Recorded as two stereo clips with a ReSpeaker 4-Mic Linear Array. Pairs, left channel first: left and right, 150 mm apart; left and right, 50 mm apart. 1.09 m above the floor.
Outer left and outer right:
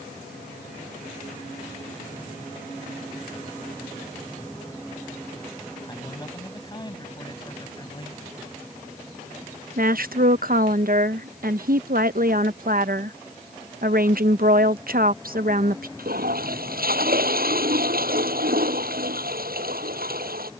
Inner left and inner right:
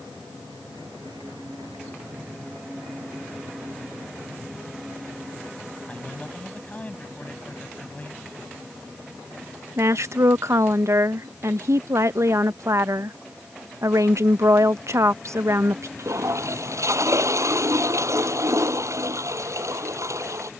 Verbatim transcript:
Mash through a colander and heap lightly on a platter, arranging broiled chops around the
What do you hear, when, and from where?
5.9 s a man speaking: 30° left (ahead or behind)
9.8 s a woman speaking: 75° right (ahead or behind)
16.0 s a toilet flushing: 85° right